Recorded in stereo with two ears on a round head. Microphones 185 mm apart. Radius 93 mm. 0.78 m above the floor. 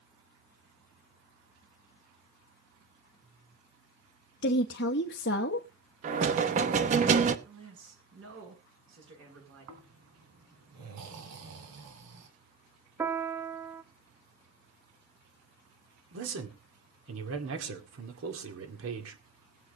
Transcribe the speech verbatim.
Did he tell you so? Alas, no, Sister Anne replied. Listen. And he read an excerpt from the closely written page.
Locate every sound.
4.4 s a woman speaking: 55° left (ahead or behind), 0.9 m
6.0 s knocking: 35° right (ahead or behind), 1.0 m
7.5 s a man speaking: 70° right (ahead or behind), 7.5 m
9.7 s snoring: 85° right, 3 m
13.0 s a piano: 10° right (ahead or behind), 0.7 m
16.1 s a man speaking: 70° right (ahead or behind), 2 m